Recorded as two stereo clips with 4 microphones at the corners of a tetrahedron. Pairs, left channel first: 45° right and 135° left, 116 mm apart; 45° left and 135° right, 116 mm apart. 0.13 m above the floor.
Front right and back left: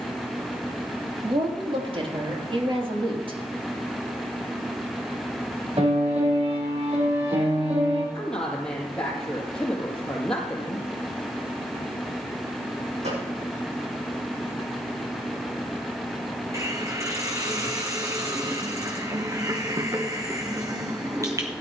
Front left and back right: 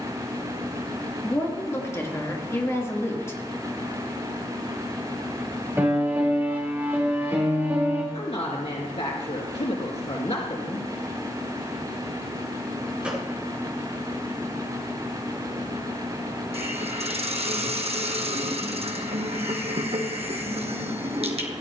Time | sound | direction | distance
1.2 | a woman speaking | 105° left | 3 m
5.8 | a piano | 155° left | 4 m
8.1 | a woman speaking | 35° left | 2 m
13.0 | a gunshot | 145° left | 6 m
16.5 | a hiss | 165° right | 1.7 m